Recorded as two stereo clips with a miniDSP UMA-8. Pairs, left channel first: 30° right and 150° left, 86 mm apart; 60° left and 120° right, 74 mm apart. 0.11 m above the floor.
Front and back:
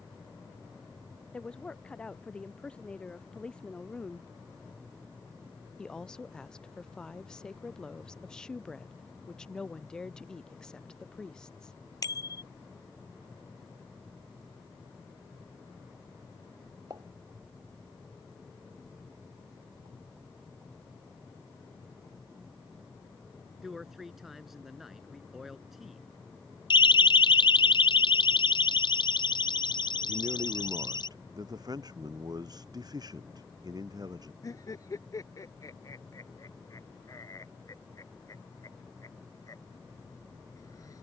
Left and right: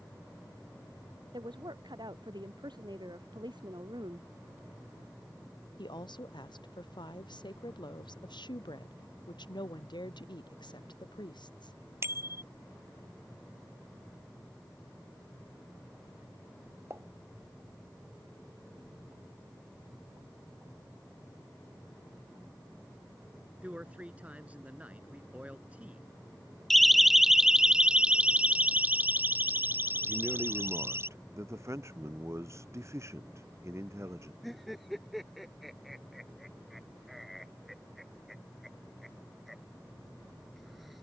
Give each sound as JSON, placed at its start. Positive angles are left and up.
{"t": 1.3, "sound": "a woman speaking", "azimuth_deg": -110}
{"t": 5.8, "sound": "a woman speaking", "azimuth_deg": 50}
{"t": 12.0, "sound": "a bicycle bell", "azimuth_deg": -70}
{"t": 16.9, "sound": "a pop", "azimuth_deg": -170}
{"t": 23.6, "sound": "a man speaking", "azimuth_deg": -130}
{"t": 26.7, "sound": "a siren", "azimuth_deg": -25}
{"t": 30.1, "sound": "a man speaking", "azimuth_deg": -170}
{"t": 34.4, "sound": "laughter", "azimuth_deg": -30}